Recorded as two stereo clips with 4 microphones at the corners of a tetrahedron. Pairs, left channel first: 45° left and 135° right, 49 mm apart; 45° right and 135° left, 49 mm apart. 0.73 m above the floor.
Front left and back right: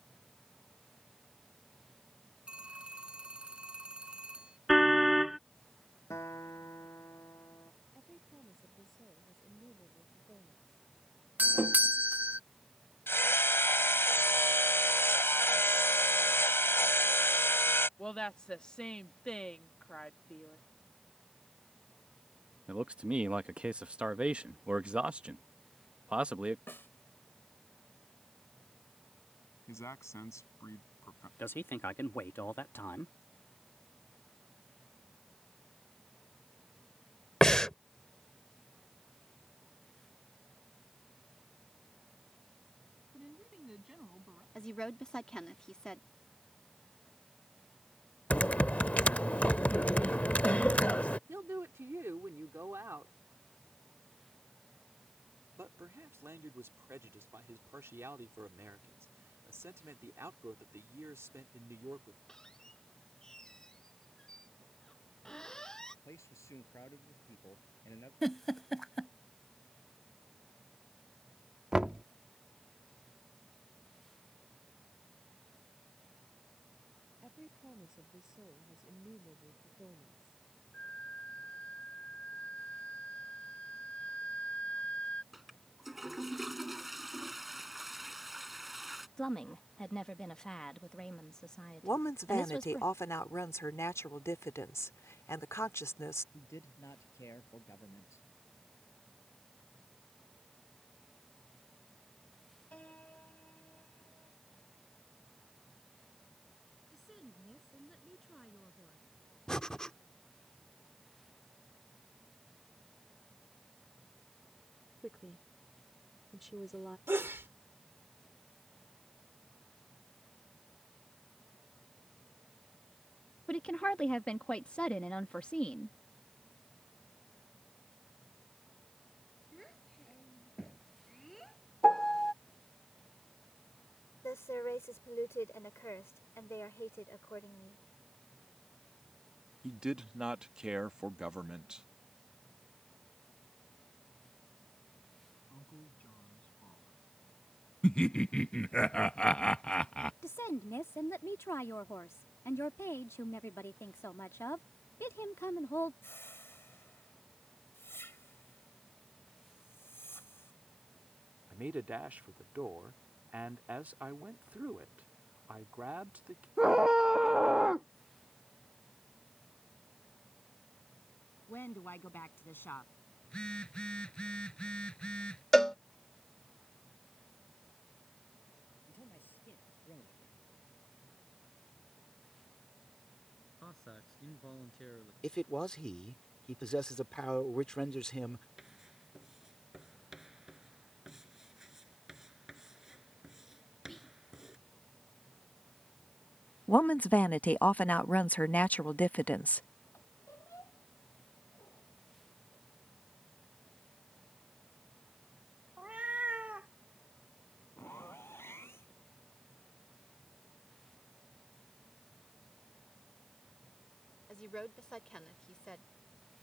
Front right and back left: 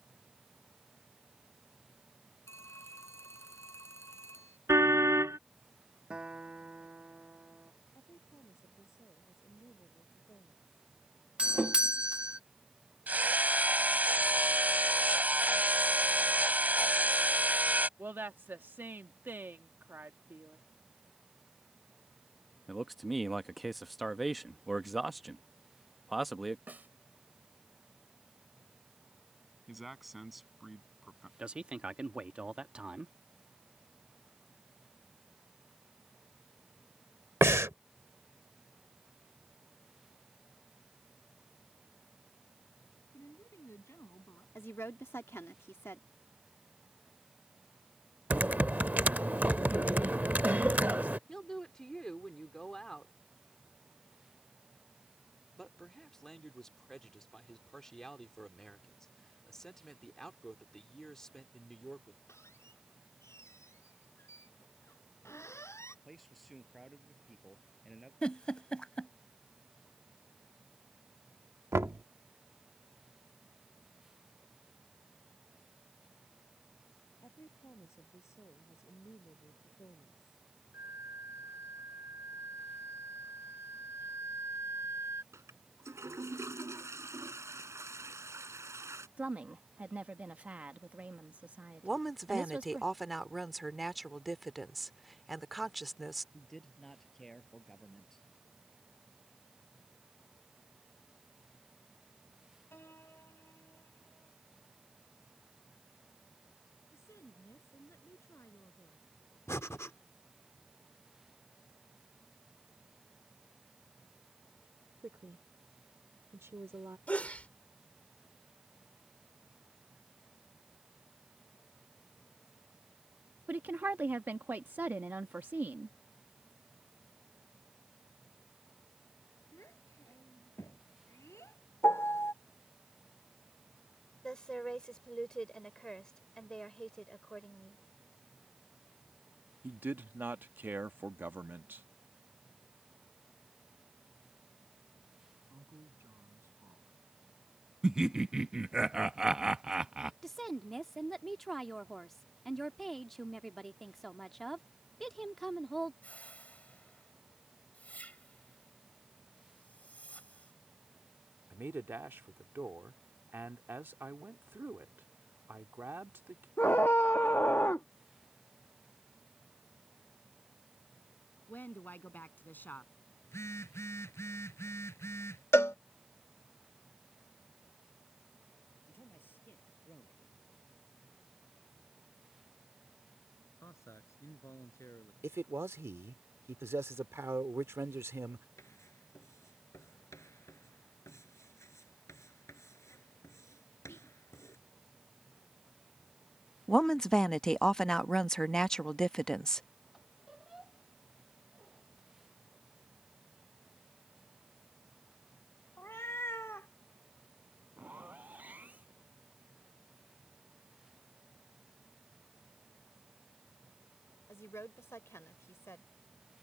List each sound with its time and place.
2.5 s a phone ringing: 65° right
4.7 s a car horn: 140° left
6.1 s a guitar: 65° left
7.9 s a woman speaking: 40° right
11.4 s a doorbell: 165° right
13.1 s hammering: 80° left
18.0 s a woman speaking: 115° left
22.7 s a man speaking: 135° right
26.7 s a snare drum: 85° left
29.7 s a man speaking: 50° left
31.4 s a man speaking: 75° left
37.4 s breathing: 125° left
43.1 s a woman speaking: 55° right
44.5 s a woman speaking: 25° right
48.3 s typing on a keyboard: 95° left
51.3 s a woman speaking: 120° right
55.6 s a man speaking: 125° right
62.3 s a squeak: 30° right
66.0 s a man speaking: 45° left
68.2 s a giggle: 30° right
71.7 s knocking: 150° left
77.2 s a woman speaking: 55° right
80.7 s a flute: 110° left
85.3 s a toilet flushing: 140° left
89.2 s a woman speaking: 110° left
91.8 s a woman speaking: 45° left
96.3 s a man speaking: 35° left
102.7 s a piano: 10° right
106.9 s a woman speaking: 40° right
109.5 s breathing: 30° right
115.0 s a woman speaking: 140° left
117.1 s a sneeze: 100° right
123.5 s a woman speaking: 105° left
129.5 s a child speaking: 40° right
131.8 s a piano: 30° right
134.2 s a woman speaking: 30° left
139.6 s a man speaking: 155° left
145.5 s a man speaking: 105° left
147.8 s laughter: 85° left
150.2 s a woman speaking: 40° left
156.0 s a whoosh: 15° left
161.5 s a man speaking: 170° left
166.6 s a scream: 60° right
171.5 s a woman speaking: 5° left
173.2 s a phone buzzing: 25° right
175.5 s a cowbell: 30° right
178.9 s a man speaking: straight ahead
183.6 s a man speaking: 35° right
185.2 s a man speaking: 120° left
188.6 s writing: 55° right
193.9 s whispering: 35° right
196.7 s a woman speaking: 25° left
199.9 s a squeak: 50° left
205.8 s a cat meowing: 75° right
207.8 s a zipper: 80° left
214.3 s a woman speaking: 25° right